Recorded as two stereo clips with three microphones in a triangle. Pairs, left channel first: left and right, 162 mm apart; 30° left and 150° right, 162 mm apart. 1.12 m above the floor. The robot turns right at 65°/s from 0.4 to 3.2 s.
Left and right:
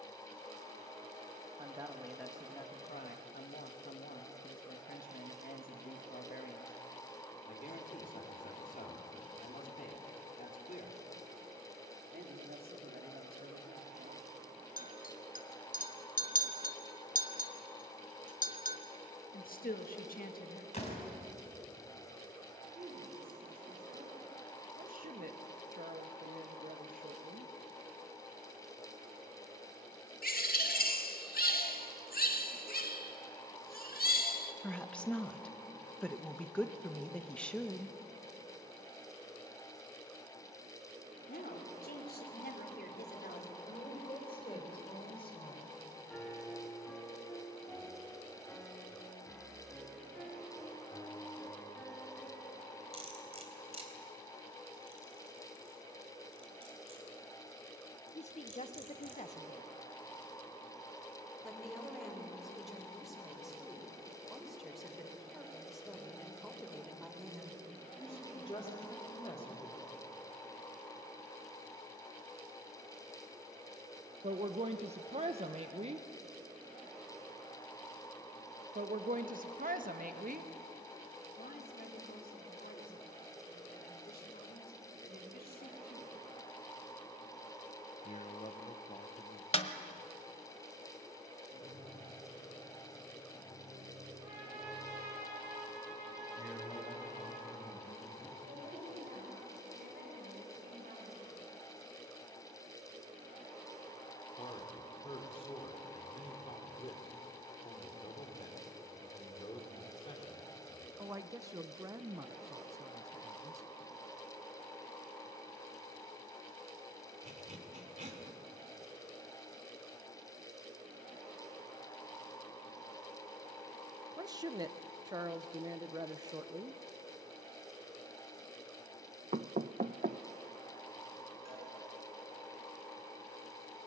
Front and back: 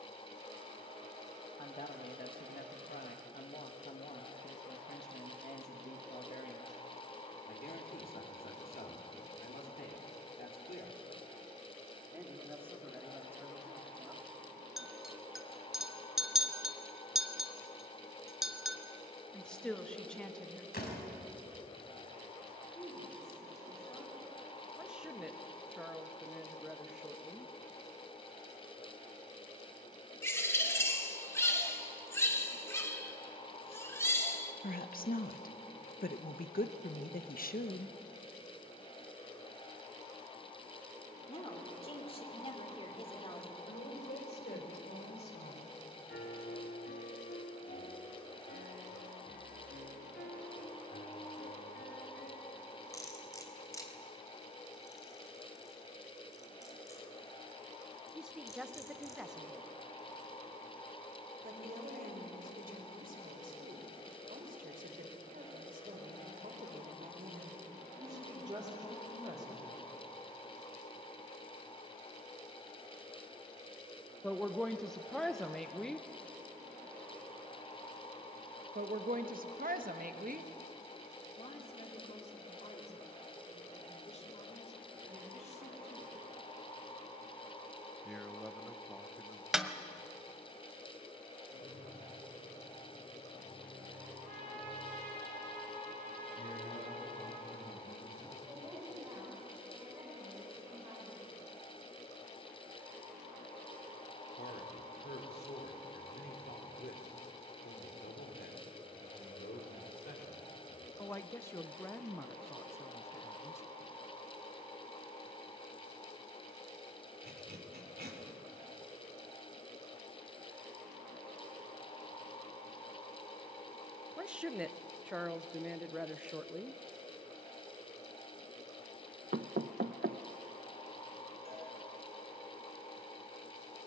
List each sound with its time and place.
1.6 s a man speaking: 35° right, 1.4 m; by 6.8 s 70° left, 1.4 m
7.5 s a man speaking: 55° left, 3 m
12.1 s a man speaking: 75° right, 2.5 m
14.8 s a clink: 120° left, 1.2 m
19.3 s a woman speaking: 115° left, 1.8 m
20.7 s a door slam: 45° left, 5 m
22.8 s a woman speaking: 40° right, 4.5 m
24.8 s a woman speaking: 65° right, 1.4 m
30.2 s a bird: 105° left, 1.4 m
34.6 s a woman speaking: 10° left, 1.0 m
41.3 s a woman speaking: 85° left, 3 m
43.7 s a woman speaking: 35° left, 4 m
46.1 s a piano: 10° left, 1.7 m
52.9 s cutlery clinking: 40° right, 3 m
58.1 s a woman speaking: 125° left, 1.0 m
61.4 s a woman speaking: straight behind, 4.5 m
68.0 s a woman speaking: 155° left, 3 m
74.2 s a woman speaking: 55° right, 0.9 m
78.8 s a woman speaking: 120° right, 1.4 m
81.3 s a woman speaking: 75° left, 3.5 m
88.0 s a man speaking: 120° left, 1.0 m
89.5 s a snare drum: 125° left, 1.2 m
91.5 s a piano: 45° left, 10 m
94.2 s a trumpet: 20° right, 8.5 m
96.3 s a man speaking: straight ahead, 9.5 m
98.4 s a woman speaking: 80° right, 5.5 m
104.3 s a man speaking: 35° left, 3 m
111.0 s a woman speaking: 35° right, 0.7 m
117.2 s a zipper: 135° right, 2.5 m
124.2 s a woman speaking: 75° right, 0.7 m
129.3 s knocking: 130° right, 0.6 m
131.4 s a cowbell: 20° right, 6.5 m